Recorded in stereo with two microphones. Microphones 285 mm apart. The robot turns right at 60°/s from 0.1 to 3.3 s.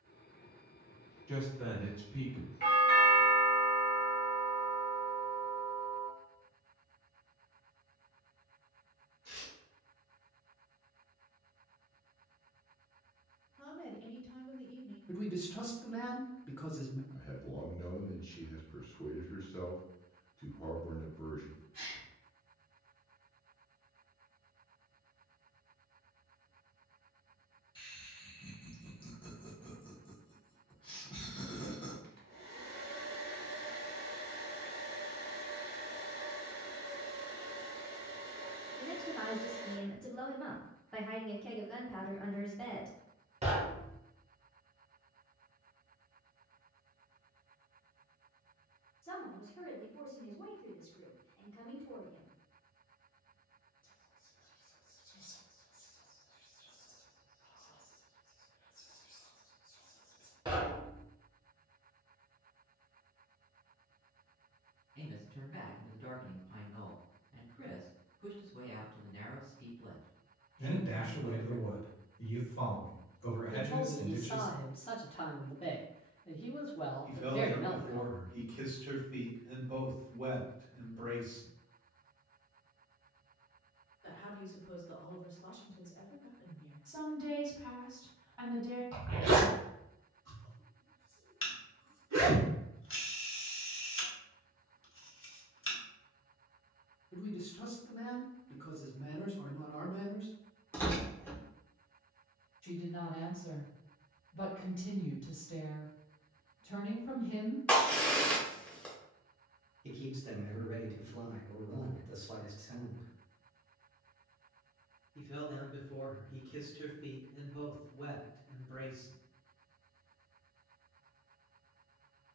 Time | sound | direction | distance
1.3 | a man speaking | 10° right (ahead or behind) | 1.3 m
2.6 | a doorbell | 115° left | 1.3 m
9.2 | tearing paper | 65° left (ahead or behind) | 0.8 m
13.6 | a woman speaking | 5° left (ahead or behind) | 0.9 m
15.1 | a man speaking | 10° left (ahead or behind) | 0.7 m
17.1 | a man speaking | 15° left (ahead or behind) | 0.7 m
21.7 | a gasp | 30° right (ahead or behind) | 1.6 m
27.8 | laughter | 20° left (ahead or behind) | 0.8 m
32.0 | a hair dryer | 65° right (ahead or behind) | 0.8 m
38.8 | a woman speaking | 5° left (ahead or behind) | 0.6 m
43.4 | knocking | 25° right (ahead or behind) | 0.6 m
49.0 | a woman speaking | 20° left (ahead or behind) | 1.1 m
53.8 | whispering | 30° left (ahead or behind) | 0.7 m
60.5 | knocking | 15° right (ahead or behind) | 0.8 m
65.0 | a man speaking | 40° right (ahead or behind) | 1.7 m
70.6 | a man speaking | 50° left (ahead or behind) | 1.2 m
73.5 | a man speaking | 20° left (ahead or behind) | 0.6 m
77.0 | a man speaking | 30° right (ahead or behind) | 1.4 m
84.0 | a woman speaking | 40° left (ahead or behind) | 1.7 m
86.8 | a woman speaking | 15° right (ahead or behind) | 1.4 m
88.9 | a zipper | 65° right (ahead or behind) | 0.7 m
91.4 | a camera shutter | 50° left (ahead or behind) | 0.7 m
97.1 | a man speaking | 20° left (ahead or behind) | 1.0 m
100.7 | tearing paper | 10° left (ahead or behind) | 0.9 m
102.6 | a woman speaking | 45° left (ahead or behind) | 1.4 m
107.7 | a crack | 5° left (ahead or behind) | 0.7 m
109.8 | a man speaking | 25° right (ahead or behind) | 1.3 m
115.2 | a man speaking | 25° left (ahead or behind) | 1.0 m